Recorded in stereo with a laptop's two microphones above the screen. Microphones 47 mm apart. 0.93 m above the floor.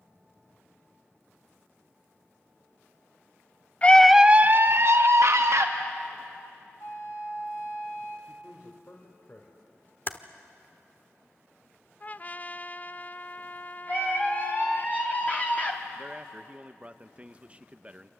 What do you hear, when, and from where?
3.8 s a scream: 30° left (ahead or behind), 0.6 m; by 5.7 s 70° right (ahead or behind), 1.6 m
6.8 s a flute: 65° left (ahead or behind), 4 m
8.3 s a man speaking: 45° left (ahead or behind), 3 m
10.1 s typing on a keyboard: 45° left (ahead or behind), 1.2 m
12.0 s a trumpet: 35° left (ahead or behind), 0.5 m
13.9 s a scream: 35° left (ahead or behind), 1.8 m
15.9 s a man speaking: 20° right (ahead or behind), 0.8 m